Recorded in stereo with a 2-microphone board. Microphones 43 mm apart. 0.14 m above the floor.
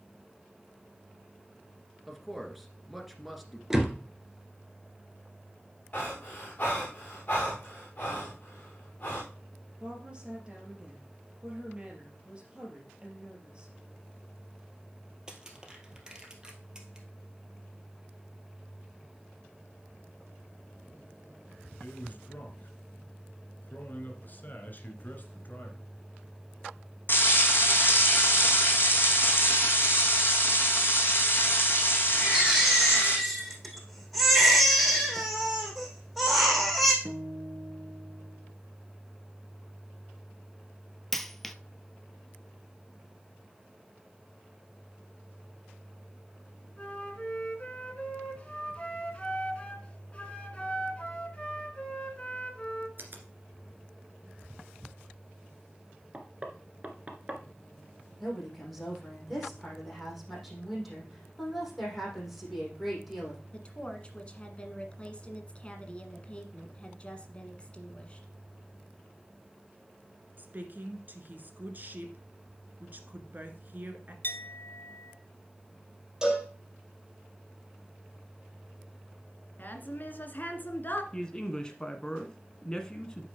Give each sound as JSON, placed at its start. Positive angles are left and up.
{"t": 2.1, "sound": "a man speaking", "side_deg": 0, "distance_m": 1.6}
{"t": 3.7, "sound": "a door slam", "side_deg": -10, "distance_m": 1.5}
{"t": 5.9, "sound": "breathing", "side_deg": 35, "distance_m": 5.0}
{"t": 9.8, "sound": "a woman speaking", "side_deg": -25, "distance_m": 3.0}
{"t": 15.3, "sound": "crushing", "side_deg": -15, "distance_m": 1.6}
{"t": 21.8, "sound": "a man speaking", "side_deg": 45, "distance_m": 2.0}
{"t": 27.1, "sound": "frying", "side_deg": 50, "distance_m": 1.9}
{"t": 32.2, "sound": "a baby crying", "side_deg": -5, "distance_m": 2.5}
{"t": 37.0, "sound": "a guitar", "side_deg": -40, "distance_m": 1.3}
{"t": 41.1, "sound": "a dropped coin", "side_deg": 5, "distance_m": 0.5}
{"t": 46.8, "sound": "a flute", "side_deg": 25, "distance_m": 1.6}
{"t": 53.0, "sound": "a finger snap", "side_deg": -50, "distance_m": 2.0}
{"t": 56.1, "sound": "knocking", "side_deg": -25, "distance_m": 1.5}
{"t": 58.2, "sound": "a woman speaking", "side_deg": 0, "distance_m": 5.0}
{"t": 63.5, "sound": "a woman speaking", "side_deg": 25, "distance_m": 1.4}
{"t": 70.4, "sound": "a woman speaking", "side_deg": -45, "distance_m": 1.5}
{"t": 74.2, "sound": "a clink", "side_deg": 50, "distance_m": 1.4}
{"t": 76.2, "sound": "a cowbell", "side_deg": -15, "distance_m": 3.5}
{"t": 79.6, "sound": "a woman speaking", "side_deg": 45, "distance_m": 1.7}
{"t": 81.1, "sound": "a man speaking", "side_deg": 15, "distance_m": 1.0}